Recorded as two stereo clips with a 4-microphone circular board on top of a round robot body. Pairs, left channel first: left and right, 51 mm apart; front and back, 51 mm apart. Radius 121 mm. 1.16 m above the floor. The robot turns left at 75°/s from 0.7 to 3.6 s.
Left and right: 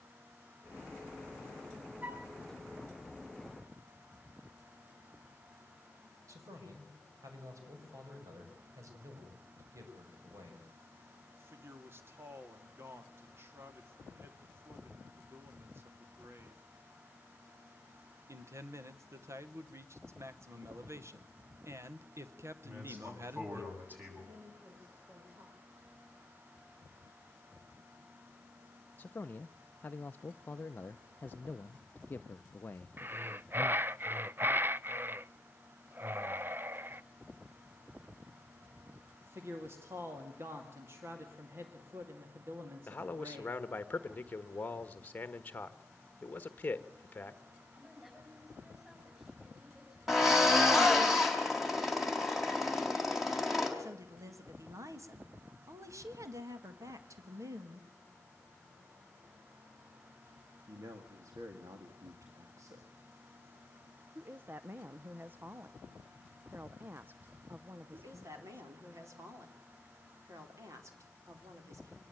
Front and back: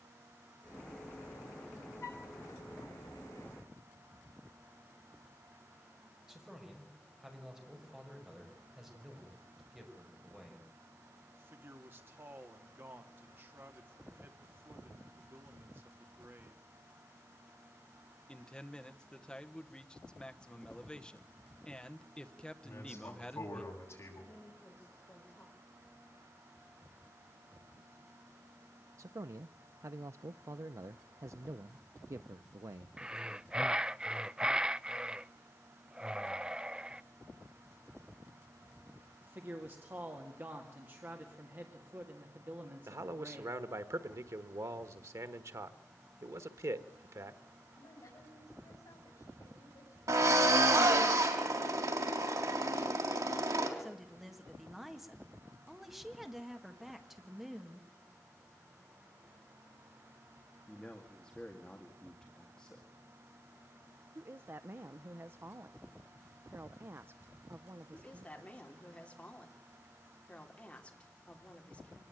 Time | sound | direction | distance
2.0 | a flute | 25° right | 3 m
6.3 | a man speaking | 100° right | 5.5 m
11.3 | a man speaking | 130° right | 2.0 m
18.3 | a man speaking | 75° right | 1.4 m
22.6 | a man speaking | 35° right | 8.5 m
24.2 | a woman speaking | 60° right | 6 m
29.0 | a man speaking | 150° left | 0.5 m
33.0 | breathing | 110° right | 0.6 m
39.2 | a man speaking | 130° right | 2.5 m
42.9 | a man speaking | 150° left | 1.4 m
47.7 | a woman speaking | 10° right | 5.5 m
50.1 | a drill | 175° right | 4 m
53.8 | a woman speaking | 95° right | 1.8 m
60.7 | a man speaking | 75° right | 2 m
64.2 | a woman speaking | 135° right | 0.7 m
67.9 | a woman speaking | 70° right | 4 m